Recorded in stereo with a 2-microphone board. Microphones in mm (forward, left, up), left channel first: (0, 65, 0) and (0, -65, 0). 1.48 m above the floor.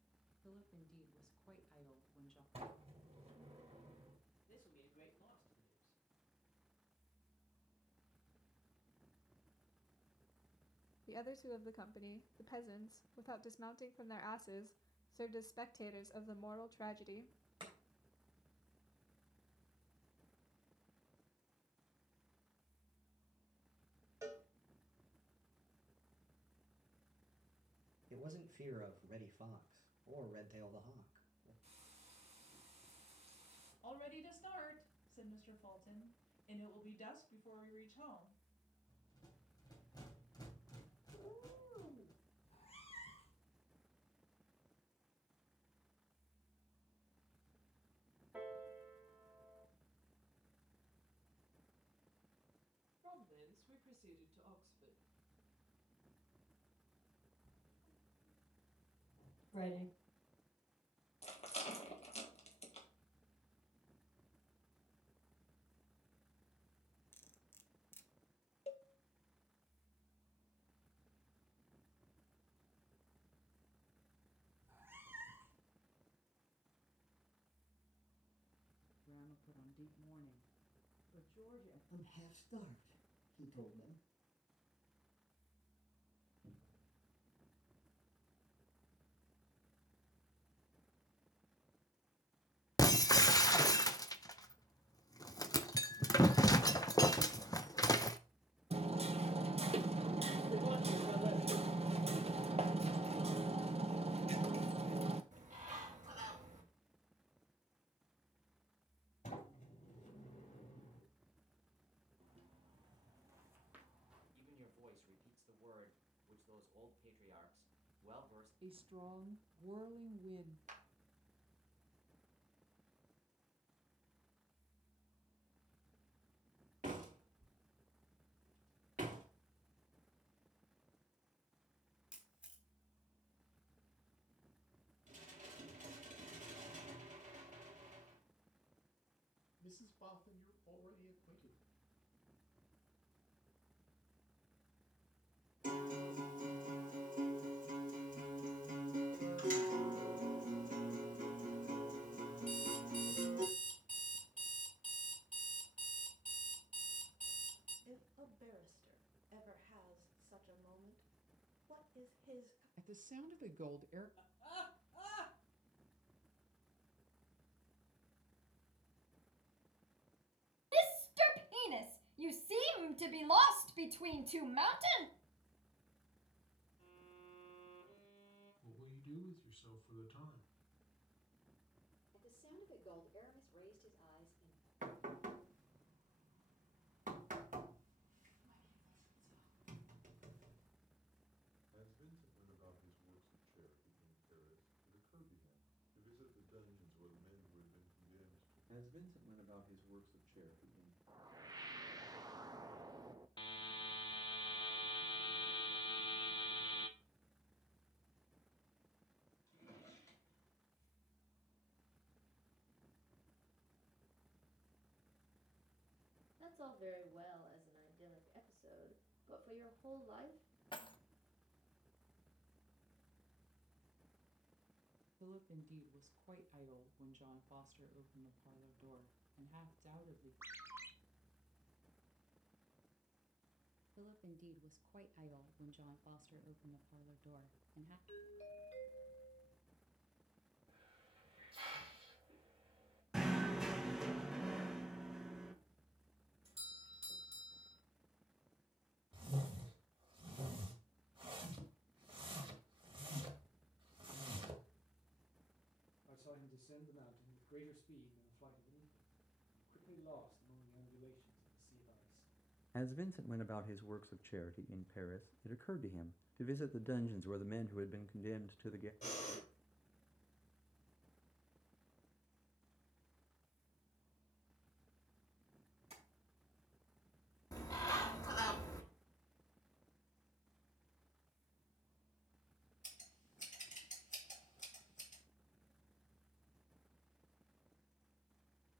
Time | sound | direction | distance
0.4 | a woman speaking | 5° left (ahead or behind) | 1.7 m
2.5 | a sliding door | 55° right (ahead or behind) | 4 m
4.5 | a man speaking | 85° left | 3 m
11.1 | a woman speaking | 30° left (ahead or behind) | 0.6 m
17.6 | chopping | 40° right (ahead or behind) | 2.5 m
24.2 | a cowbell | 20° right (ahead or behind) | 1.1 m
28.1 | a man speaking | 80° right | 2 m
31.6 | frying | 55° right (ahead or behind) | 2.5 m
33.8 | a woman speaking | 80° left | 3 m
38.9 | a rattle | 30° left (ahead or behind) | 2.5 m
41.1 | a cat meowing | 35° left (ahead or behind) | 4 m
42.5 | a cat meowing | 50° left (ahead or behind) | 0.9 m
48.3 | a piano | 10° right (ahead or behind) | 2.5 m
53.0 | a woman speaking | 50° right (ahead or behind) | 2 m
57.4 | writing | 55° left (ahead or behind) | 4.5 m
61.2 | a rattle | 50° left (ahead or behind) | 1.6 m
67.1 | cutlery clinking | 15° left (ahead or behind) | 0.6 m
68.7 | a cowbell | 55° left (ahead or behind) | 0.8 m
74.6 | a cat meowing | 15° right (ahead or behind) | 0.7 m
79.1 | a woman speaking | 40° left (ahead or behind) | 1.2 m
81.9 | a man speaking | 65° left (ahead or behind) | 2.5 m
86.4 | a cupboard door | 20° right (ahead or behind) | 1.7 m
92.8 | breaking glass | 25° left (ahead or behind) | 0.5 m
98.7 | hammering | 50° right (ahead or behind) | 0.7 m
105.3 | a bird | 65° right (ahead or behind) | 1.9 m
109.2 | a sliding door | 75° left (ahead or behind) | 2.5 m
112.2 | footsteps | 50° right (ahead or behind) | 2 m
114.3 | a man speaking | 55° right (ahead or behind) | 2.0 m
118.6 | a woman speaking | 45° right (ahead or behind) | 1.0 m
120.7 | a clap | 70° right (ahead or behind) | 1.4 m
126.8 | a door slam | 70° right (ahead or behind) | 2.5 m
132.1 | a camera shutter | 10° right (ahead or behind) | 1.9 m
135.1 | dishes clattering | 70° right (ahead or behind) | 1.9 m
139.6 | a man speaking | 70° left (ahead or behind) | 2.5 m
145.6 | a guitar | 80° right | 2.5 m
152.5 | an alarm clock | 80° right | 3 m
157.8 | a woman speaking | 80° right | 2.5 m
162.8 | a woman speaking | 80° right | 0.7 m
164.2 | a scream | 50° left (ahead or behind) | 4 m
170.7 | a shout | 50° right (ahead or behind) | 0.7 m
176.8 | a violin | 50° left (ahead or behind) | 4 m
178.6 | a man speaking | 45° left (ahead or behind) | 5 m
182.1 | a woman speaking | 50° left (ahead or behind) | 4.5 m
184.8 | knocking | 80° right | 1.6 m
191.7 | a man speaking | 50° right (ahead or behind) | 3.5 m
198.7 | a man speaking | 75° right (ahead or behind) | 2 m
201.1 | a whoosh | 30° right (ahead or behind) | 0.6 m
203.4 | a buzzer | 35° left (ahead or behind) | 0.6 m
209.5 | a drawer | 25° left (ahead or behind) | 3.5 m
216.4 | a woman speaking | 50° right (ahead or behind) | 3 m
220.7 | keys jangling | 40° left (ahead or behind) | 0.6 m
225.2 | a woman speaking | 65° right (ahead or behind) | 1.5 m
230.4 | a ringtone | 20° right (ahead or behind) | 0.6 m
234.0 | a woman speaking | 75° right (ahead or behind) | 0.9 m
238.1 | a doorbell | 55° left (ahead or behind) | 1.2 m
240.7 | a hiss | 45° right (ahead or behind) | 1.3 m
243.1 | knocking | 5° right (ahead or behind) | 0.9 m
246.4 | a doorbell | 45° right (ahead or behind) | 1.8 m
249.1 | a whoosh | 40° right (ahead or behind) | 1.6 m
256.1 | a man speaking | 80° left | 2 m
262.7 | a man speaking | 15° left (ahead or behind) | 0.6 m
269.0 | breathing | 70° left (ahead or behind) | 3 m
275.9 | tapping | 55° right (ahead or behind) | 3.5 m
277.5 | a bird | 25° left (ahead or behind) | 1.2 m
282.8 | scissors | 70° left (ahead or behind) | 2 m